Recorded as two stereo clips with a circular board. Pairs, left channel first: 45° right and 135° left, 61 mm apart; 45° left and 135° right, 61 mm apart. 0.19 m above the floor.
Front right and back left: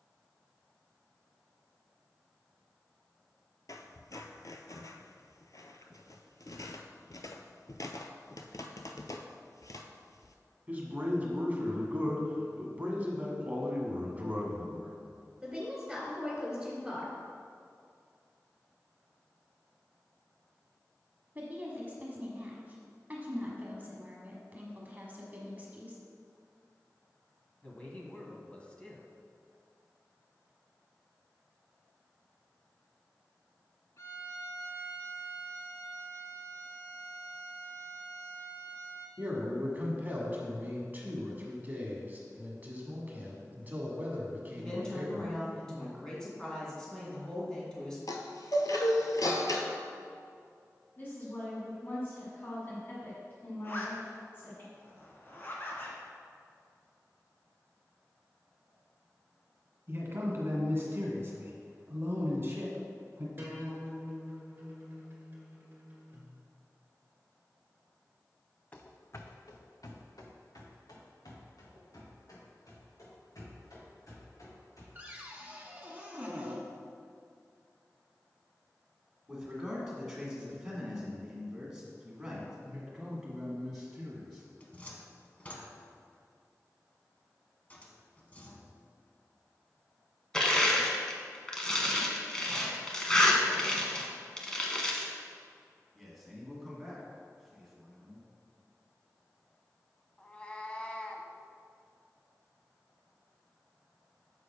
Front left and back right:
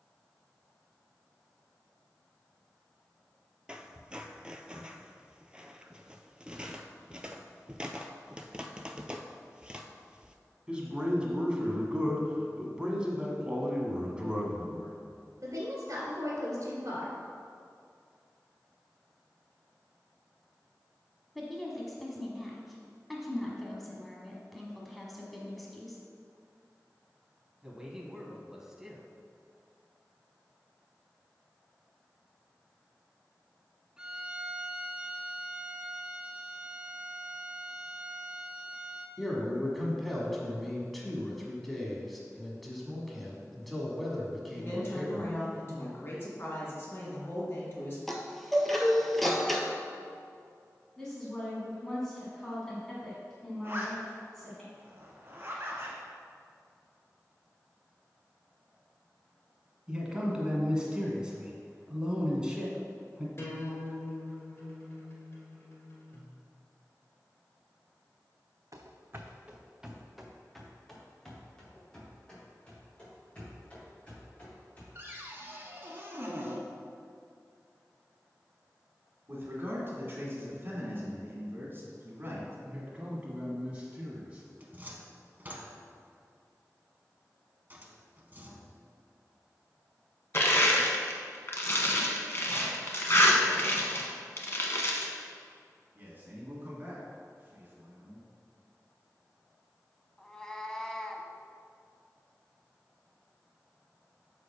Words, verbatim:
His brains were fairly good, but brains of that quality were a drug in the market. The thing would stop before it goes too far. But Edith expects me back. I cannot go, said Margaret, thankful to have so good an excuse. The waiting world was still. Here we were compelled to remain two or three days in a dismal camp until the weather became Ben more turned favorable. around and, to my great surprise, explained the whole thing to us. This is what I would once have called an epic in my life, said Anne. He had come to them mysteriously, alone in the ship, when... With regard to the traces of feminism in Wirtz, he writes, He had come to them mysteriously. Yes, and he will come back, faithful England.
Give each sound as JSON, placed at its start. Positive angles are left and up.
{"t": 3.7, "sound": "a squeak", "azimuth_deg": -60, "distance_m": 0.5}
{"t": 10.7, "sound": "a man speaking", "azimuth_deg": 170, "distance_m": 1.2}
{"t": 15.4, "sound": "a woman speaking", "azimuth_deg": -150, "distance_m": 1.9}
{"t": 21.4, "sound": "a woman speaking", "azimuth_deg": 135, "distance_m": 1.3}
{"t": 27.6, "sound": "a man speaking", "azimuth_deg": -65, "distance_m": 1.1}
{"t": 34.0, "sound": "a violin", "azimuth_deg": -60, "distance_m": 0.7}
{"t": 39.2, "sound": "a man speaking", "azimuth_deg": 130, "distance_m": 1.2}
{"t": 44.5, "sound": "a woman speaking", "azimuth_deg": 30, "distance_m": 2.0}
{"t": 48.1, "sound": "a chime", "azimuth_deg": -45, "distance_m": 0.8}
{"t": 51.0, "sound": "a woman speaking", "azimuth_deg": -30, "distance_m": 1.8}
{"t": 53.6, "sound": "a zipper", "azimuth_deg": -90, "distance_m": 1.3}
{"t": 59.9, "sound": "a man speaking", "azimuth_deg": 155, "distance_m": 1.4}
{"t": 63.4, "sound": "a guitar", "azimuth_deg": 80, "distance_m": 1.6}
{"t": 68.7, "sound": "running footsteps", "azimuth_deg": -110, "distance_m": 0.8}
{"t": 75.0, "sound": "a cupboard door", "azimuth_deg": -170, "distance_m": 1.1}
{"t": 79.3, "sound": "a man speaking", "azimuth_deg": -150, "distance_m": 2.0}
{"t": 82.7, "sound": "a man speaking", "azimuth_deg": -155, "distance_m": 1.2}
{"t": 84.6, "sound": "a cupboard door", "azimuth_deg": -95, "distance_m": 0.9}
{"t": 90.3, "sound": "crushing", "azimuth_deg": 25, "distance_m": 1.0}
{"t": 96.0, "sound": "a man speaking", "azimuth_deg": -135, "distance_m": 1.8}
{"t": 100.2, "sound": "a cat meowing", "azimuth_deg": -15, "distance_m": 0.6}